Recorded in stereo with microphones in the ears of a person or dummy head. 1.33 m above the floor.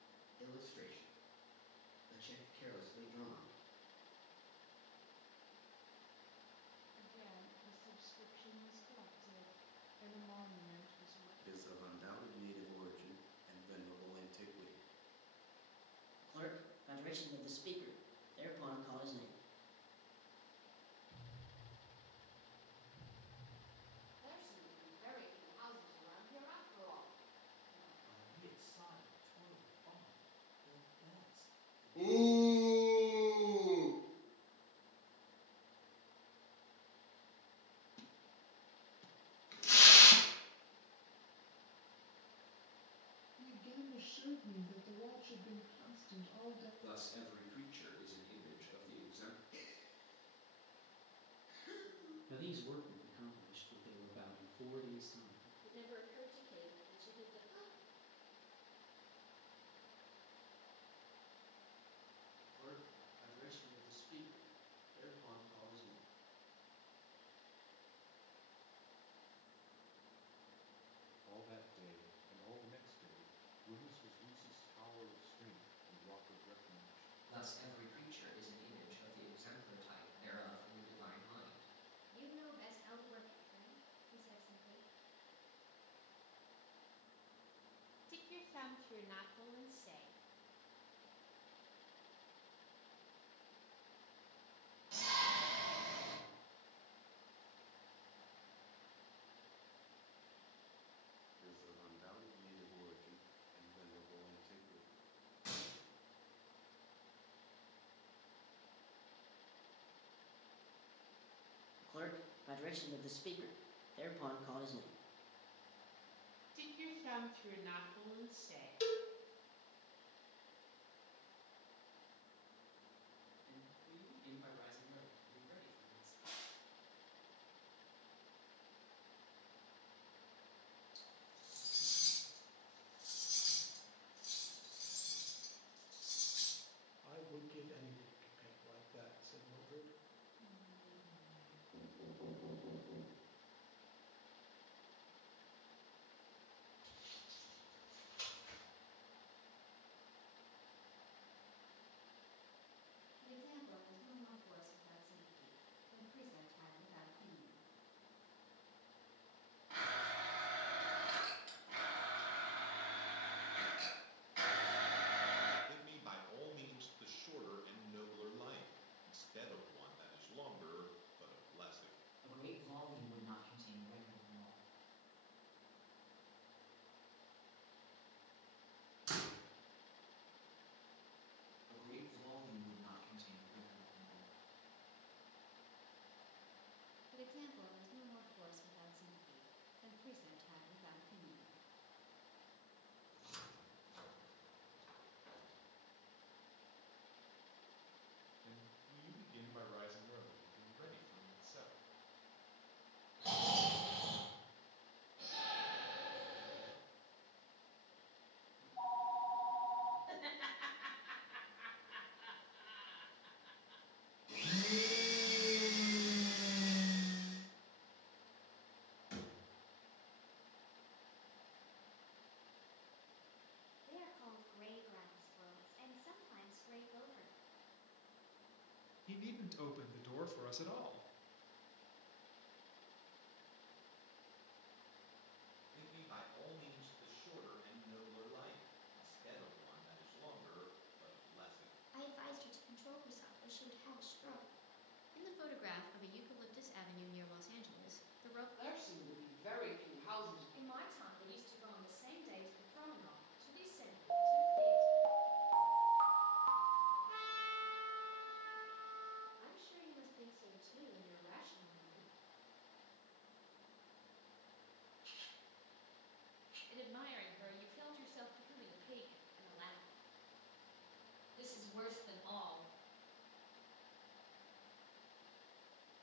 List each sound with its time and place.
0.4 s a man speaking: 40° left (ahead or behind), 1.1 m
6.9 s a woman speaking: 15° left (ahead or behind), 0.6 m
11.4 s a man speaking: 80° right, 0.8 m
16.2 s a man speaking: 35° right (ahead or behind), 1.3 m
21.1 s an explosion: 70° right (ahead or behind), 1.3 m
24.2 s a woman speaking: 25° right (ahead or behind), 2.0 m
28.0 s a man speaking: 25° right (ahead or behind), 1.3 m
31.9 s a shout: 30° left (ahead or behind), 0.9 m
38.0 s a splash: 20° left (ahead or behind), 0.7 m
43.4 s a woman speaking: 40° left (ahead or behind), 1.8 m
46.8 s a man speaking: 50° left (ahead or behind), 0.9 m
49.5 s a gasp: 60° left (ahead or behind), 0.9 m
52.3 s a man speaking: 45° right (ahead or behind), 1.0 m
55.6 s a woman speaking: 20° right (ahead or behind), 1.7 m
57.5 s a gasp: 55° right (ahead or behind), 2.5 m
62.4 s a man speaking: 20° right (ahead or behind), 1.6 m
71.3 s a man speaking: 10° left (ahead or behind), 0.6 m
77.3 s a man speaking: 65° right (ahead or behind), 2 m
82.1 s a woman speaking: 55° right (ahead or behind), 2.5 m
88.1 s a woman speaking: 5° left (ahead or behind), 0.5 m
94.9 s a shout: 75° right (ahead or behind), 1.6 m
101.4 s a man speaking: 10° right (ahead or behind), 0.7 m
105.5 s a gunshot: 50° left (ahead or behind), 1.6 m
111.8 s a man speaking: centre (ahead or behind), 0.5 m
116.5 s a woman speaking: 45° right (ahead or behind), 0.8 m
118.8 s a cowbell: 40° left (ahead or behind), 0.9 m
123.5 s a man speaking: 65° right (ahead or behind), 2.0 m
126.2 s a crack: centre (ahead or behind), 2.5 m
130.9 s cutlery clinking: 65° left (ahead or behind), 0.9 m
137.0 s a man speaking: 5° right (ahead or behind), 0.9 m
140.4 s whispering: 15° left (ahead or behind), 1.3 m
141.7 s knocking: 15° right (ahead or behind), 1.4 m
146.8 s sawing: 20° left (ahead or behind), 2.5 m
153.2 s a woman speaking: 60° left (ahead or behind), 1.1 m
159.7 s a blender: 45° right (ahead or behind), 2 m
165.7 s a man speaking: 20° right (ahead or behind), 0.8 m
172.2 s a man speaking: 35° right (ahead or behind), 2 m
179.1 s a door slam: 75° right (ahead or behind), 0.7 m
181.7 s a man speaking: 70° right (ahead or behind), 1.8 m
187.1 s a woman speaking: 20° right (ahead or behind), 0.7 m
193.1 s a cupboard door: 5° left (ahead or behind), 0.7 m
198.4 s a man speaking: 35° right (ahead or behind), 0.7 m
203.2 s snoring: 5° left (ahead or behind), 1.7 m
205.2 s a shout: 30° right (ahead or behind), 2 m
208.6 s a phone ringing: 15° left (ahead or behind), 2 m
210.1 s laughter: 5° right (ahead or behind), 1.5 m
214.3 s a blender: 40° left (ahead or behind), 1.7 m
219.1 s a thud: 50° left (ahead or behind), 1.6 m
223.9 s a woman speaking: 35° left (ahead or behind), 0.7 m
229.1 s a man speaking: 75° left (ahead or behind), 0.6 m
235.7 s a man speaking: 70° right (ahead or behind), 1.0 m
241.9 s a woman speaking: 55° left (ahead or behind), 1.1 m
245.2 s a woman speaking: 65° left (ahead or behind), 0.6 m
248.6 s a woman speaking: 30° left (ahead or behind), 1.6 m
250.5 s a man speaking: 15° right (ahead or behind), 1.2 m
254.1 s an alarm: 30° right (ahead or behind), 0.5 m
257.1 s a trumpet: 30° right (ahead or behind), 2.0 m
259.4 s a woman speaking: 90° right, 2 m
265.0 s a camera shutter: 35° right (ahead or behind), 2 m
266.7 s a woman speaking: 55° right (ahead or behind), 0.8 m
271.4 s a woman speaking: 55° right (ahead or behind), 2 m